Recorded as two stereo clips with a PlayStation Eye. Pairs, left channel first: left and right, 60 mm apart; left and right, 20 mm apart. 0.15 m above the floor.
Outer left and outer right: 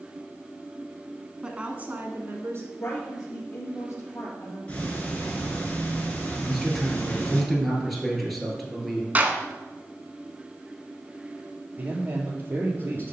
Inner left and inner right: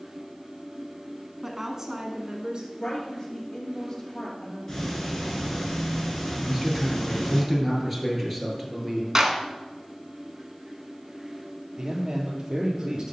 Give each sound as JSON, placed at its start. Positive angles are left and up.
{"t": 1.4, "sound": "a woman speaking", "side_deg": -15, "distance_m": 1.0}
{"t": 2.8, "sound": "a woman speaking", "side_deg": 45, "distance_m": 3.5}
{"t": 4.7, "sound": "ticking", "side_deg": 25, "distance_m": 2.5}
{"t": 6.4, "sound": "a man speaking", "side_deg": 0, "distance_m": 2.5}
{"t": 9.2, "sound": "a clap", "side_deg": -25, "distance_m": 1.0}
{"t": 11.8, "sound": "a man speaking", "side_deg": -35, "distance_m": 3.0}